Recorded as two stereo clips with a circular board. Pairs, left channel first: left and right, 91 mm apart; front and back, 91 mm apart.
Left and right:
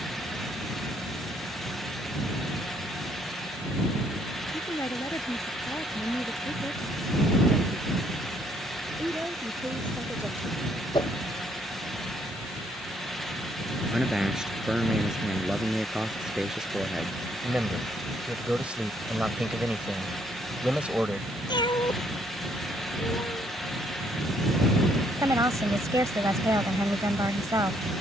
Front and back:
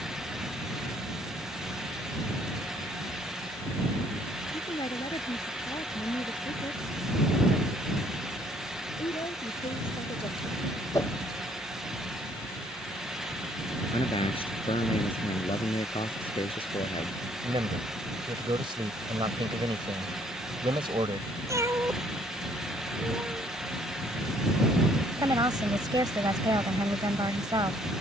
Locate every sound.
4.5 s a woman speaking: 35° left; by 8.1 s 20° left
9.0 s a woman speaking: 20° right
10.9 s a whoosh: 55° left
13.9 s a man speaking: 5° right
17.4 s a man speaking: 165° right
21.5 s a cat meowing: 125° left
25.2 s a woman speaking: 140° right